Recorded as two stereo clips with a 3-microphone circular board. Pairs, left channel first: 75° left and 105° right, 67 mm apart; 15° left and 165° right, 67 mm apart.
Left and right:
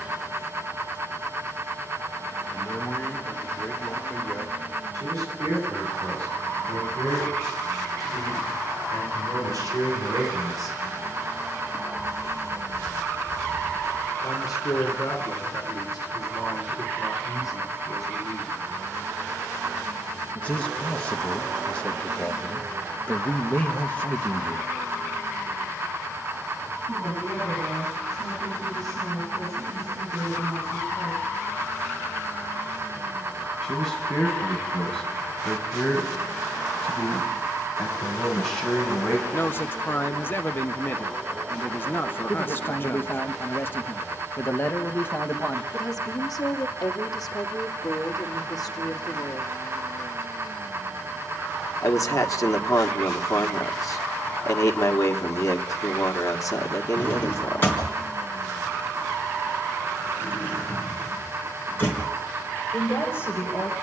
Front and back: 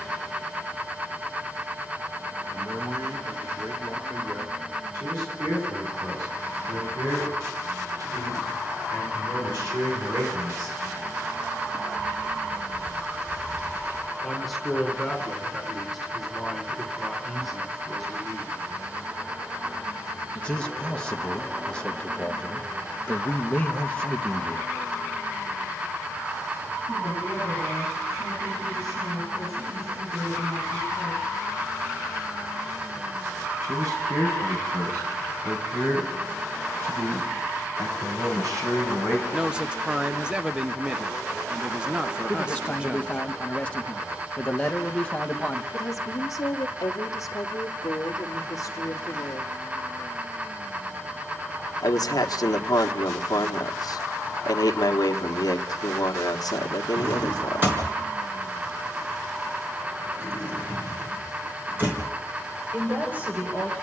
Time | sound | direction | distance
2.5 | a man speaking | 150° left | 3 m
4.9 | a man speaking | 140° right | 9.5 m
11.7 | footsteps | 145° right | 6.5 m
14.2 | a man speaking | 105° left | 3.5 m
20.4 | a man speaking | 50° left | 0.9 m
26.9 | a woman speaking | 130° right | 9 m
33.6 | a man speaking | 160° left | 7 m
39.3 | a man speaking | 125° left | 0.9 m
42.3 | a man speaking | 65° left | 1.0 m
45.7 | a woman speaking | 50° left | 1.7 m
51.8 | a man speaking | 35° left | 1.4 m
57.0 | a drawer | 135° left | 4 m
62.7 | a woman speaking | 130° left | 3 m